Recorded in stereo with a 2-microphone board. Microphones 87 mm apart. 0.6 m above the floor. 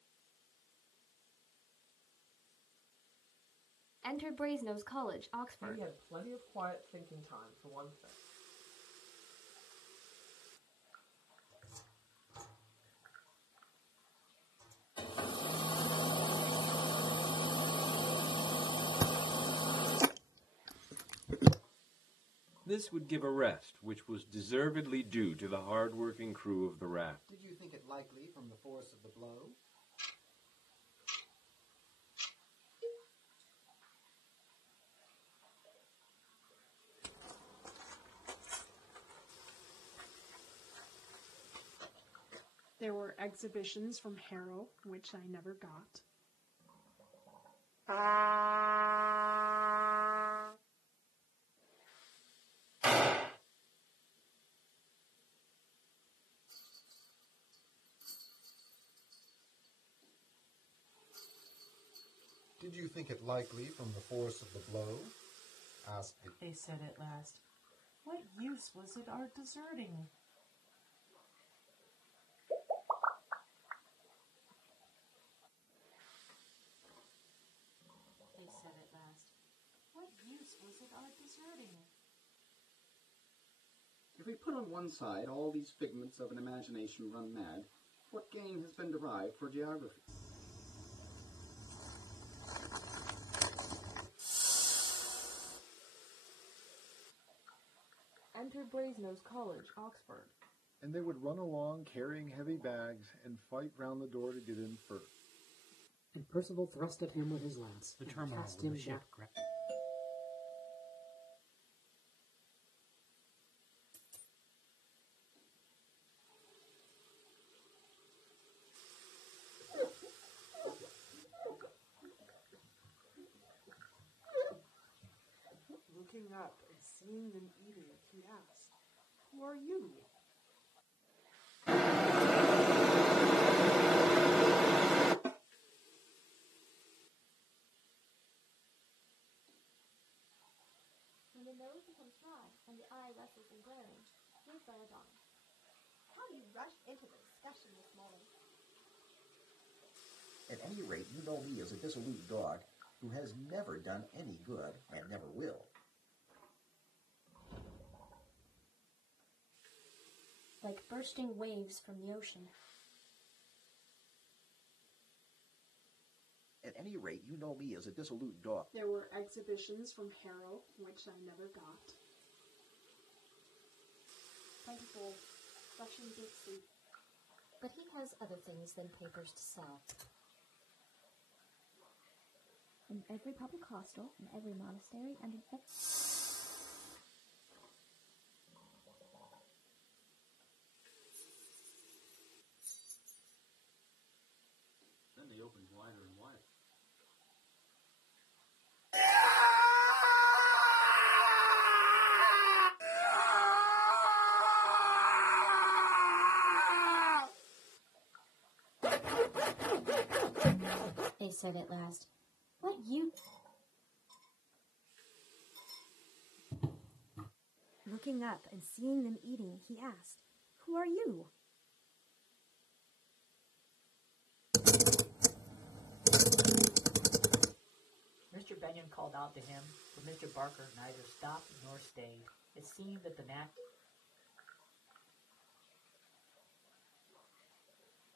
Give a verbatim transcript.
Enter Brasenose College, Oxford. He had plenty of quiet thinking time, for one thing. This would give a rest, which was deservedly due to the hard-working crew of the raft. Did you think it likely from the force of the blow? There were exhibitions from Harrow, which I never got. Did you think it likely from the force of the blow? Asked the... They said at last, what use was it our deserting? They said at last, what use was it our deserting? If we put on one side all these figments of an imagination run mad, what gain has been derived for geography? Enter Brasenose College, Oxford. And they would run along carrying heavy bags and fight round the door to get in first. And Percival thrust at him with his lance. The terminal cast him back. Looking up and seeing them eating it, he asked, "Who are you?" When the nose becomes dry and the eye restless and glaring, here's Belladonna. How you rushed into the discussion this morning. At any rate, you know me as a dissolute dog who has never done any good and never will. Like bursting waves from the ocean. At any rate, you know me as a dissolute dog. There were exhibitions from Harrow, which I never got. Plentiful, Russian deep sleep. But he has other things than papers to sell. In every public hostel, in every monastery, and in every... Then they opened wider and wider. They said at last, "What you..." Looking up and seeing them eating, he asked, "Who are you?" Mister Benyon called out to him, but Mister Barker neither stopped nor stayed. It seemed that the gnat...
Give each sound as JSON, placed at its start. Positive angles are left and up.
{"t": 4.0, "sound": "a woman speaking", "side_deg": 5, "distance_m": 1.5}
{"t": 5.6, "sound": "a woman speaking", "side_deg": -70, "distance_m": 3.0}
{"t": 11.5, "sound": "a cupboard door", "side_deg": -45, "distance_m": 2.0}
{"t": 15.0, "sound": "a hair dryer", "side_deg": 65, "distance_m": 0.7}
{"t": 19.0, "sound": "chewing", "side_deg": -40, "distance_m": 0.5}
{"t": 22.7, "sound": "a man speaking", "side_deg": -10, "distance_m": 0.8}
{"t": 27.3, "sound": "a man speaking", "side_deg": -75, "distance_m": 2.0}
{"t": 30.0, "sound": "ticking", "side_deg": -55, "distance_m": 6.0}
{"t": 32.8, "sound": "a cowbell", "side_deg": -80, "distance_m": 2.5}
{"t": 37.0, "sound": "footsteps", "side_deg": -30, "distance_m": 1.1}
{"t": 42.8, "sound": "a woman speaking", "side_deg": 5, "distance_m": 1.1}
{"t": 47.9, "sound": "a trumpet", "side_deg": -30, "distance_m": 0.7}
{"t": 52.8, "sound": "a gunshot", "side_deg": -15, "distance_m": 0.9}
{"t": 56.5, "sound": "a rattle", "side_deg": -55, "distance_m": 3.0}
{"t": 62.6, "sound": "a man speaking", "side_deg": -40, "distance_m": 1.7}
{"t": 66.4, "sound": "a woman speaking", "side_deg": -30, "distance_m": 1.6}
{"t": 72.5, "sound": "a pop", "side_deg": -50, "distance_m": 1.8}
{"t": 78.4, "sound": "a woman speaking", "side_deg": -50, "distance_m": 5.0}
{"t": 84.2, "sound": "a man speaking", "side_deg": -65, "distance_m": 5.0}
{"t": 90.1, "sound": "crumpling", "side_deg": 40, "distance_m": 1.3}
{"t": 94.2, "sound": "a whoosh", "side_deg": -75, "distance_m": 2.5}
{"t": 98.3, "sound": "a woman speaking", "side_deg": -50, "distance_m": 2.0}
{"t": 100.8, "sound": "a man speaking", "side_deg": -20, "distance_m": 0.6}
{"t": 106.1, "sound": "a man speaking", "side_deg": 30, "distance_m": 1.3}
{"t": 108.0, "sound": "a man speaking", "side_deg": 5, "distance_m": 1.0}
{"t": 109.4, "sound": "a doorbell", "side_deg": -60, "distance_m": 3.5}
{"t": 113.9, "sound": "a dropped coin", "side_deg": -55, "distance_m": 4.5}
{"t": 119.6, "sound": "a squeak", "side_deg": -50, "distance_m": 1.2}
{"t": 125.9, "sound": "a woman speaking", "side_deg": 20, "distance_m": 1.3}
{"t": 131.7, "sound": "boiling", "side_deg": -5, "distance_m": 1.1}
{"t": 135.2, "sound": "a snare drum", "side_deg": -25, "distance_m": 0.9}
{"t": 141.3, "sound": "a woman speaking", "side_deg": -70, "distance_m": 3.0}
{"t": 146.1, "sound": "a woman speaking", "side_deg": -70, "distance_m": 3.0}
{"t": 150.5, "sound": "a man speaking", "side_deg": -60, "distance_m": 2.5}
{"t": 157.4, "sound": "a whoosh", "side_deg": -75, "distance_m": 3.0}
{"t": 160.6, "sound": "a woman speaking", "side_deg": -45, "distance_m": 2.5}
{"t": 166.6, "sound": "a man speaking", "side_deg": -10, "distance_m": 0.7}
{"t": 168.7, "sound": "a woman speaking", "side_deg": -55, "distance_m": 5.5}
{"t": 174.6, "sound": "a woman speaking", "side_deg": 15, "distance_m": 1.4}
{"t": 177.6, "sound": "a woman speaking", "side_deg": -45, "distance_m": 2.0}
{"t": 179.9, "sound": "a finger snap", "side_deg": -50, "distance_m": 3.5}
{"t": 182.9, "sound": "a woman speaking", "side_deg": -20, "distance_m": 0.9}
{"t": 185.7, "sound": "a whoosh", "side_deg": -60, "distance_m": 3.0}
{"t": 191.1, "sound": "keys jangling", "side_deg": -55, "distance_m": 4.5}
{"t": 195.2, "sound": "a man speaking", "side_deg": -60, "distance_m": 5.5}
{"t": 198.9, "sound": "a scream", "side_deg": -40, "distance_m": 1.6}
{"t": 202.8, "sound": "a scream", "side_deg": 30, "distance_m": 1.2}
{"t": 208.8, "sound": "scissors", "side_deg": 20, "distance_m": 0.6}
{"t": 211.2, "sound": "a woman speaking", "side_deg": -50, "distance_m": 2.0}
{"t": 213.2, "sound": "cutlery clinking", "side_deg": -45, "distance_m": 4.0}
{"t": 216.5, "sound": "footsteps", "side_deg": 0, "distance_m": 0.9}
{"t": 217.9, "sound": "a woman speaking", "side_deg": -25, "distance_m": 0.7}
{"t": 224.5, "sound": "a camera shutter", "side_deg": -35, "distance_m": 0.5}
{"t": 228.3, "sound": "a man speaking", "side_deg": -40, "distance_m": 2.5}
{"t": 233.6, "sound": "a cowbell", "side_deg": -65, "distance_m": 3.5}